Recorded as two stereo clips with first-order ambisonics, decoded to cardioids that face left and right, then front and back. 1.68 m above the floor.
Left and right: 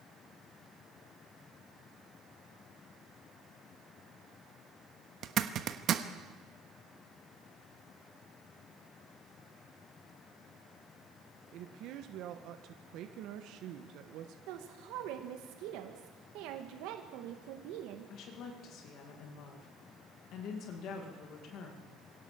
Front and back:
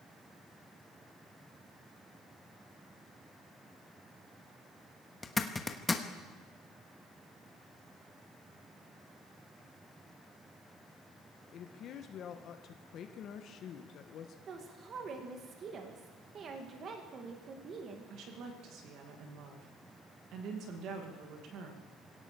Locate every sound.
5.2 s a zipper: 75° right, 1.1 m
11.5 s a woman speaking: 50° right, 1.1 m
14.5 s a woman speaking: 120° right, 1.9 m
18.1 s a woman speaking: 135° left, 2.5 m